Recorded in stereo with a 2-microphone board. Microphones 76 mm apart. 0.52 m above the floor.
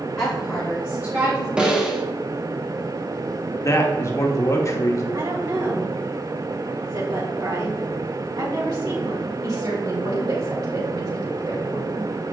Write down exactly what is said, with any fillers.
F. Carter, subscribe to me. That is one of the luxuries. I don't know, said Button, crying. I've never seen one. He certainly would have accepted it if it didn't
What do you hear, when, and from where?
0.2 s a woman speaking: 5° left (ahead or behind), 1.9 m; by 1.5 s 35° right (ahead or behind), 3 m
1.6 s a snare drum: 10° right (ahead or behind), 1.2 m
3.6 s a man speaking: 40° left (ahead or behind), 1.0 m
5.1 s a woman speaking: 65° right (ahead or behind), 3 m
9.4 s a woman speaking: 60° right (ahead or behind), 2.5 m